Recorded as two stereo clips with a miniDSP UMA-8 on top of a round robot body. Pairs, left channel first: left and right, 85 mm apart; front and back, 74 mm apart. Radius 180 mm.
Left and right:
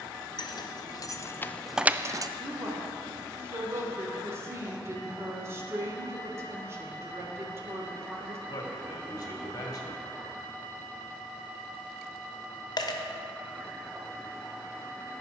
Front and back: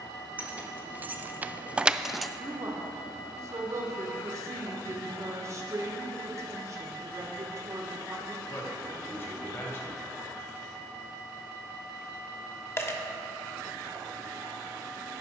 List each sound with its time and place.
0.4 s keys jangling: 115° left, 0.9 m; by 2.3 s 85° right, 0.6 m
2.4 s a woman speaking: 140° right, 1.2 m
8.5 s a man speaking: 45° left, 1.5 m
12.8 s a dropped coin: 55° left, 0.9 m